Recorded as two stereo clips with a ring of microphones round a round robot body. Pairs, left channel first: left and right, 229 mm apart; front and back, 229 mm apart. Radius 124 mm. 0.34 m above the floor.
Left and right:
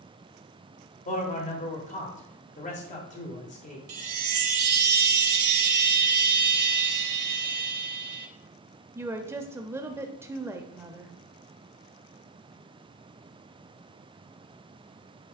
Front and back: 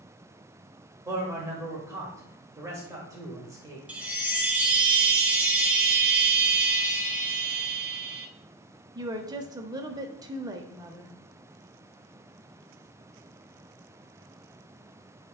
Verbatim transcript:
Four of our number were caught. The rest got through unscathed. You are just a little bit too late, Mother.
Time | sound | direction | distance
1.1 | a man speaking | 115° left | 1.7 m
3.9 | a chime | 95° right | 1.3 m
8.9 | a woman speaking | 145° right | 0.8 m